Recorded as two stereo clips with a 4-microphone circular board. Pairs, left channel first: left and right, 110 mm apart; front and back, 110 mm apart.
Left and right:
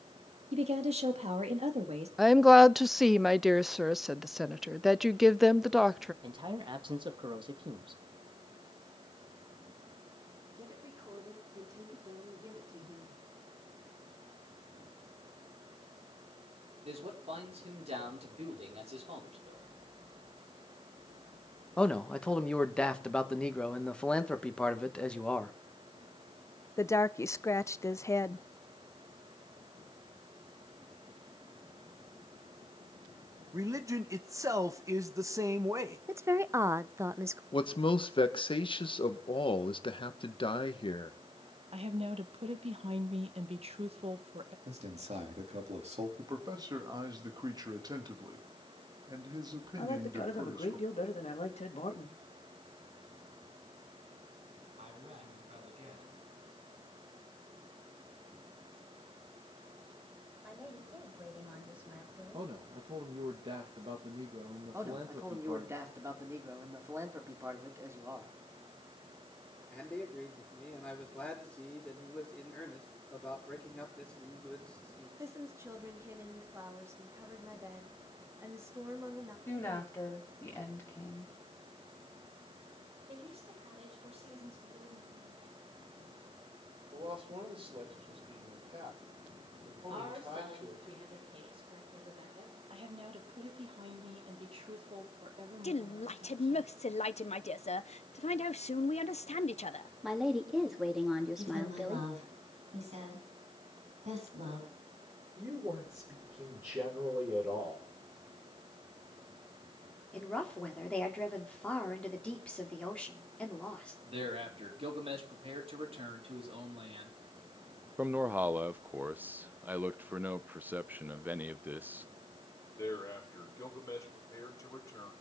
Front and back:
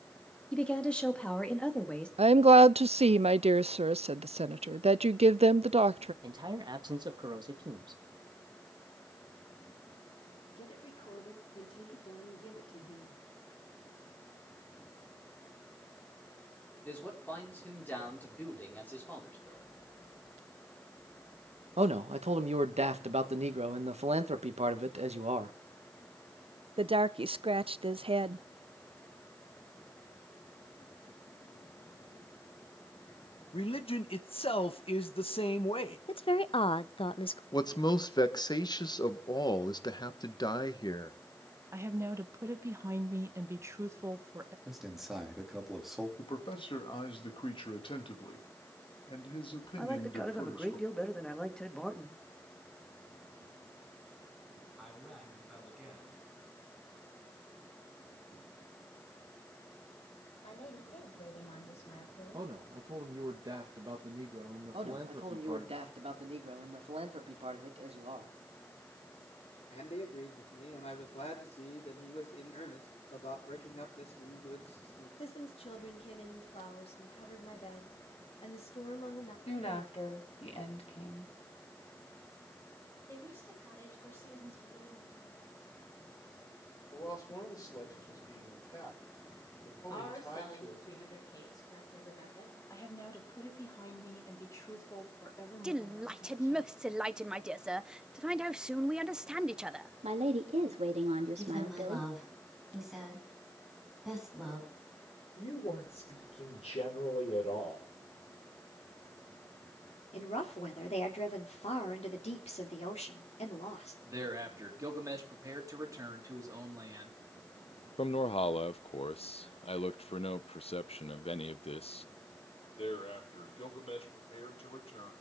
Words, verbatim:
He began to show power in other ways. I am glad to see, my dear sir, said the senator, that you give them the doctrine. Entire absence of corrosive fumes. Get it recorded, Lieutenant Dunn, give it to him. It is what binds him down to building as his father did. Oh no, I told him you were daft about the Negro and the philanthropy part of it, as you are. The darky scratched his head. Religion itself is the same way. That's very odd, thought Miss... What's most vexatious of all is to have to die here. I have now to put it behind me and be truthful for... Just inside, a couple of soul... The professor eyes the creature attentively, and his opinion I like the Carters a great deal better than I like Ted Martin. Oh no, I told him you were daft about the Negro and the oh, philanthropy no, I told him you were daft about the Negro and the philanthropy part of it, as you are. And they agreed with me, and I was glad to see that he was in earnest about breaking up this new goods. Christmas children came in with flowers and covered my bed, and the storm on the night. Soon after, the end came. They used the cottage for seasons to live in. Well, whilst one of the selections was being attacked, our son was treated with cakes crafted Rebecca. I have now to put it behind me and be truthful forever. Delighted, most delighted, my dear sir, to find how soon we understand each other. My lady is waiting on you, smile. Love, I'm sad. Best love. You weren't speaking generally at all. In rough weather, they had driven far into the deeps of the ocean and lost. Thereafter, Gilgamesh prepared to return to his own land. From Norhala, of course, I looked for no perception of any of this. Thereafter, Gilgamesh prepared to return.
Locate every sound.
0.5 s a woman speaking: 80° right, 1.9 m
2.2 s a woman speaking: straight behind, 0.5 m
6.2 s a man speaking: 130° right, 1.7 m
10.6 s a woman speaking: 35° right, 4.5 m
16.8 s a man speaking: 75° right, 5 m
21.8 s a man speaking: 170° left, 1.4 m
26.8 s a woman speaking: 150° left, 0.6 m
33.5 s a man speaking: 30° right, 1.2 m
36.1 s a woman speaking: 25° right, 0.6 m
37.5 s a man speaking: 50° left, 1.3 m
41.7 s a woman speaking: 115° right, 1.3 m
44.6 s a man speaking: 90° right, 3 m
46.2 s a man speaking: 40° right, 2.5 m
49.8 s a man speaking: 85° left, 2 m
54.8 s a man speaking: 90° right, 10 m
60.4 s a woman speaking: 15° right, 5.5 m
62.3 s a man speaking: 125° right, 1.9 m
64.7 s a man speaking: 155° right, 3 m
69.7 s a man speaking: 5° left, 4.5 m
75.2 s a woman speaking: 25° right, 2.5 m
79.5 s a woman speaking: 25° left, 4.5 m
83.1 s a woman speaking: 70° right, 7.5 m
86.9 s a man speaking: 55° right, 6 m
89.9 s a woman speaking: 55° right, 5.5 m
92.7 s a woman speaking: 60° right, 4.5 m
95.6 s a woman speaking: 95° left, 0.8 m
100.0 s a woman speaking: 175° right, 3 m
101.4 s a woman speaking: 90° right, 9 m
105.4 s a man speaking: 30° right, 5 m
110.1 s a woman speaking: 10° left, 3 m
114.0 s a man speaking: 120° right, 4 m
118.0 s a man speaking: 15° right, 0.7 m
122.7 s a man speaking: 30° left, 4 m